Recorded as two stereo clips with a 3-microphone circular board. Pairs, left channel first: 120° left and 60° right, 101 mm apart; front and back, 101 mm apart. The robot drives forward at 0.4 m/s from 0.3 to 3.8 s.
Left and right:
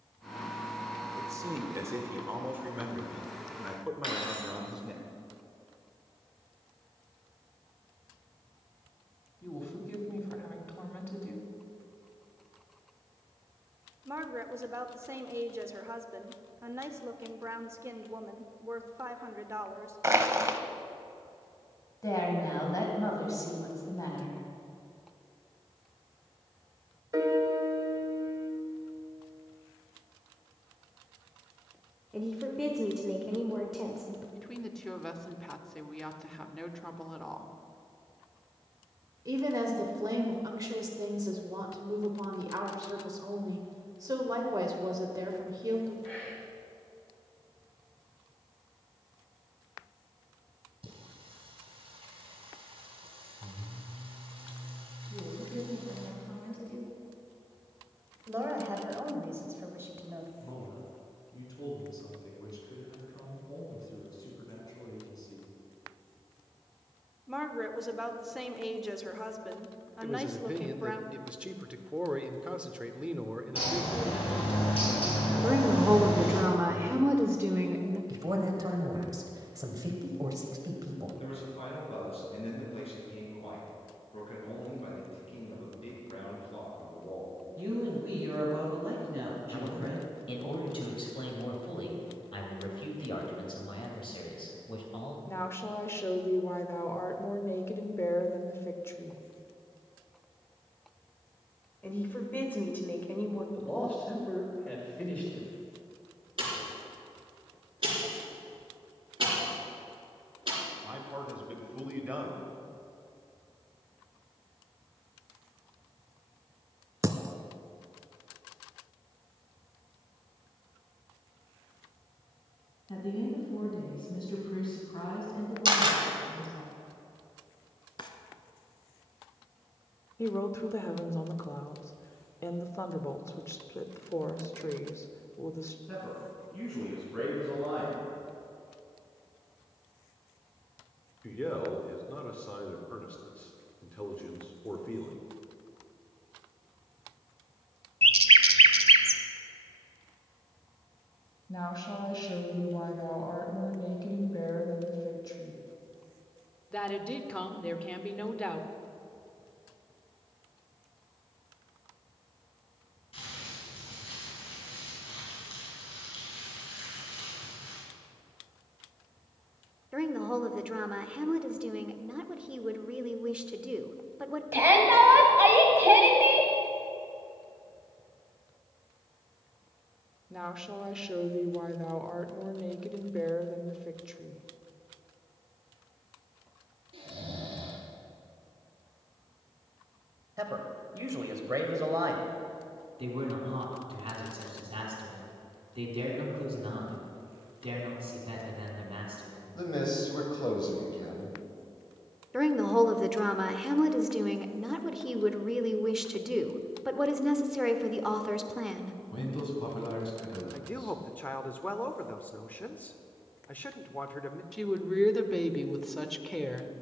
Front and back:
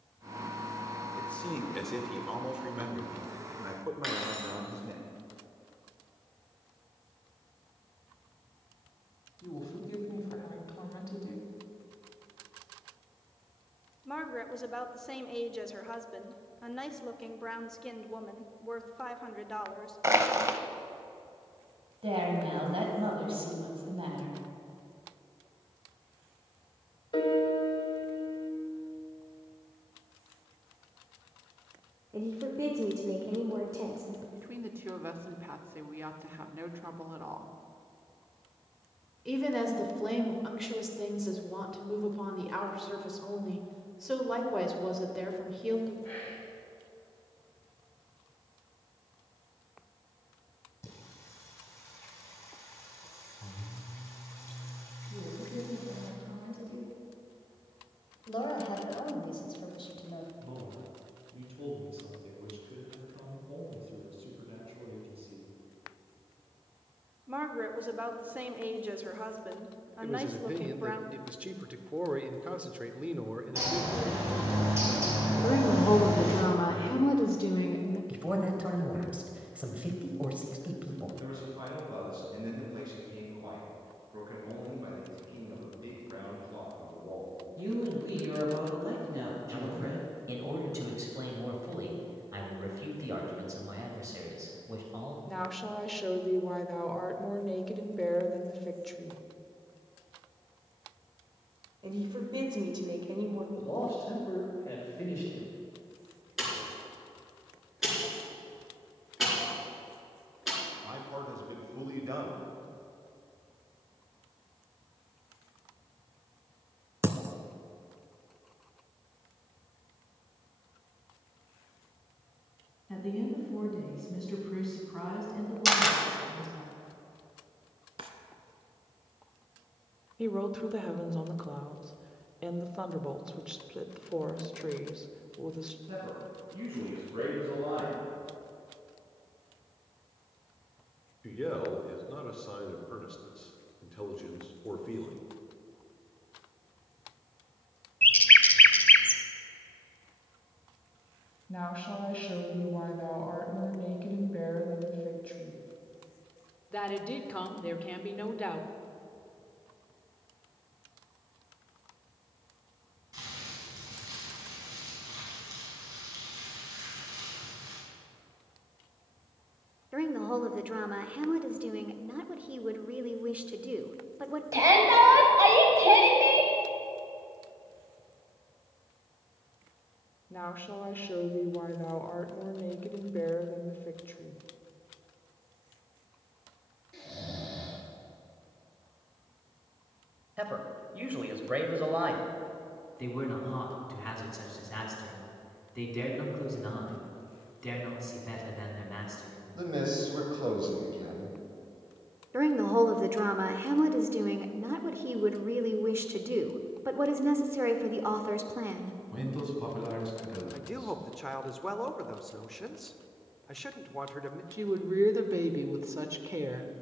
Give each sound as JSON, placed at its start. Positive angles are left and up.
{"t": 1.2, "sound": "a man speaking", "azimuth_deg": -60, "distance_m": 1.3}
{"t": 4.0, "sound": "cutlery clinking", "azimuth_deg": 85, "distance_m": 3.0}
{"t": 9.4, "sound": "a woman speaking", "azimuth_deg": 55, "distance_m": 2.5}
{"t": 14.1, "sound": "a woman speaking", "azimuth_deg": -80, "distance_m": 0.8}
{"t": 20.0, "sound": "crushing", "azimuth_deg": -120, "distance_m": 0.8}
{"t": 22.0, "sound": "a woman speaking", "azimuth_deg": 170, "distance_m": 2.5}
{"t": 27.1, "sound": "a piano", "azimuth_deg": -10, "distance_m": 1.5}
{"t": 32.1, "sound": "a woman speaking", "azimuth_deg": -145, "distance_m": 1.1}
{"t": 34.3, "sound": "a woman speaking", "azimuth_deg": -160, "distance_m": 0.9}
{"t": 39.2, "sound": "a woman speaking", "azimuth_deg": -95, "distance_m": 1.3}
{"t": 46.0, "sound": "whispering", "azimuth_deg": 50, "distance_m": 1.3}
{"t": 50.8, "sound": "singing", "azimuth_deg": -65, "distance_m": 3.0}
{"t": 55.1, "sound": "a woman speaking", "azimuth_deg": -165, "distance_m": 4.0}
{"t": 58.3, "sound": "a woman speaking", "azimuth_deg": 0, "distance_m": 1.9}
{"t": 60.4, "sound": "a man speaking", "azimuth_deg": 170, "distance_m": 3.5}
{"t": 67.3, "sound": "a woman speaking", "azimuth_deg": -145, "distance_m": 0.9}
{"t": 70.0, "sound": "a man speaking", "azimuth_deg": -120, "distance_m": 0.8}
{"t": 73.5, "sound": "a bird", "azimuth_deg": 120, "distance_m": 3.5}
{"t": 75.4, "sound": "a woman speaking", "azimuth_deg": 0, "distance_m": 1.0}
{"t": 78.1, "sound": "a man speaking", "azimuth_deg": -105, "distance_m": 2.0}
{"t": 81.2, "sound": "a man speaking", "azimuth_deg": 135, "distance_m": 5.5}
{"t": 87.6, "sound": "a woman speaking", "azimuth_deg": -125, "distance_m": 2.5}
{"t": 89.5, "sound": "a man speaking", "azimuth_deg": 130, "distance_m": 2.5}
{"t": 95.3, "sound": "a woman speaking", "azimuth_deg": 85, "distance_m": 1.0}
{"t": 101.8, "sound": "a woman speaking", "azimuth_deg": -175, "distance_m": 2.0}
{"t": 103.5, "sound": "a man speaking", "azimuth_deg": 50, "distance_m": 1.9}
{"t": 106.4, "sound": "a pop", "azimuth_deg": -95, "distance_m": 4.5}
{"t": 110.8, "sound": "a man speaking", "azimuth_deg": -135, "distance_m": 2.5}
{"t": 117.0, "sound": "a dropped coin", "azimuth_deg": -115, "distance_m": 0.7}
{"t": 122.9, "sound": "a woman speaking", "azimuth_deg": 85, "distance_m": 3.0}
{"t": 125.7, "sound": "a camera shutter", "azimuth_deg": -90, "distance_m": 1.9}
{"t": 128.0, "sound": "a drawer", "azimuth_deg": 160, "distance_m": 1.1}
{"t": 130.2, "sound": "a woman speaking", "azimuth_deg": 105, "distance_m": 0.9}
{"t": 135.9, "sound": "a man speaking", "azimuth_deg": -155, "distance_m": 3.5}
{"t": 141.2, "sound": "a man speaking", "azimuth_deg": 70, "distance_m": 1.1}
{"t": 148.0, "sound": "a bird", "azimuth_deg": -75, "distance_m": 0.7}
{"t": 151.5, "sound": "a woman speaking", "azimuth_deg": 75, "distance_m": 2.5}
{"t": 156.7, "sound": "a woman speaking", "azimuth_deg": 55, "distance_m": 0.9}
{"t": 163.1, "sound": "crumpling", "azimuth_deg": 130, "distance_m": 4.5}
{"t": 169.9, "sound": "a woman speaking", "azimuth_deg": -125, "distance_m": 0.8}
{"t": 174.5, "sound": "a shout", "azimuth_deg": -125, "distance_m": 2.5}
{"t": 180.3, "sound": "a woman speaking", "azimuth_deg": 15, "distance_m": 0.7}
{"t": 186.9, "sound": "snoring", "azimuth_deg": -85, "distance_m": 3.5}
{"t": 190.4, "sound": "a man speaking", "azimuth_deg": -110, "distance_m": 1.8}
{"t": 193.0, "sound": "a man speaking", "azimuth_deg": -85, "distance_m": 3.5}
{"t": 199.6, "sound": "a man speaking", "azimuth_deg": 150, "distance_m": 2.5}
{"t": 202.3, "sound": "a woman speaking", "azimuth_deg": -140, "distance_m": 0.9}
{"t": 209.1, "sound": "a man speaking", "azimuth_deg": 100, "distance_m": 3.0}
{"t": 210.5, "sound": "a man speaking", "azimuth_deg": 85, "distance_m": 0.7}
{"t": 214.5, "sound": "a woman speaking", "azimuth_deg": -155, "distance_m": 0.9}